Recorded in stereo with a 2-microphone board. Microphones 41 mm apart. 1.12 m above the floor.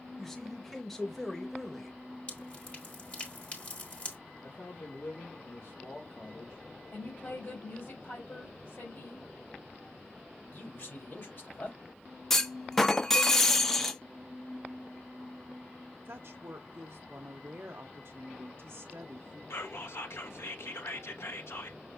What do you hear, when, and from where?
0.2 s a man speaking: 5° left (ahead or behind), 0.9 m
2.3 s dripping: 35° left (ahead or behind), 2.0 m
4.4 s a man speaking: 65° left (ahead or behind), 1.7 m
6.9 s a woman speaking: 50° left (ahead or behind), 3 m
10.5 s a man speaking: 50° left (ahead or behind), 3 m
12.3 s a clunk: 10° left (ahead or behind), 0.5 m
16.1 s a woman speaking: 65° right (ahead or behind), 0.5 m
19.5 s whispering: 75° left (ahead or behind), 1.3 m